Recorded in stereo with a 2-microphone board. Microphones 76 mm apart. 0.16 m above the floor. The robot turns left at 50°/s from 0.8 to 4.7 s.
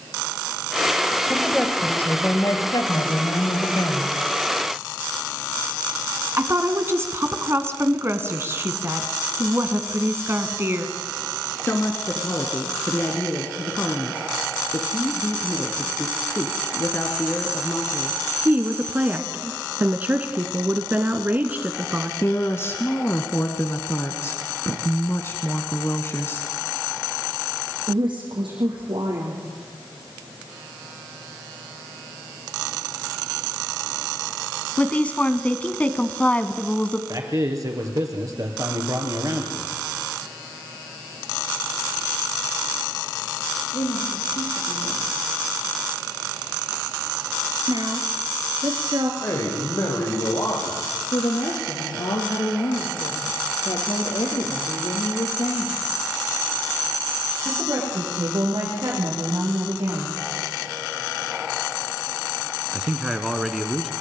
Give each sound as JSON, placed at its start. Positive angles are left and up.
{"t": 1.3, "sound": "a woman speaking", "azimuth_deg": -165, "distance_m": 3.0}
{"t": 6.4, "sound": "a woman speaking", "side_deg": -30, "distance_m": 1.7}
{"t": 11.7, "sound": "a woman speaking", "side_deg": 25, "distance_m": 2.0}
{"t": 18.4, "sound": "a woman speaking", "side_deg": -20, "distance_m": 1.4}
{"t": 22.2, "sound": "a woman speaking", "side_deg": 30, "distance_m": 1.5}
{"t": 27.9, "sound": "a woman speaking", "side_deg": -75, "distance_m": 6.5}
{"t": 34.8, "sound": "a woman speaking", "side_deg": 15, "distance_m": 1.2}
{"t": 37.1, "sound": "a man speaking", "side_deg": -45, "distance_m": 3.5}
{"t": 43.7, "sound": "a woman speaking", "side_deg": 80, "distance_m": 9.0}
{"t": 47.7, "sound": "a woman speaking", "side_deg": -60, "distance_m": 2.5}
{"t": 49.2, "sound": "a man speaking", "side_deg": 35, "distance_m": 7.5}
{"t": 51.1, "sound": "a woman speaking", "side_deg": 70, "distance_m": 4.0}
{"t": 57.4, "sound": "a woman speaking", "side_deg": -55, "distance_m": 8.5}
{"t": 62.7, "sound": "a man speaking", "side_deg": -5, "distance_m": 1.5}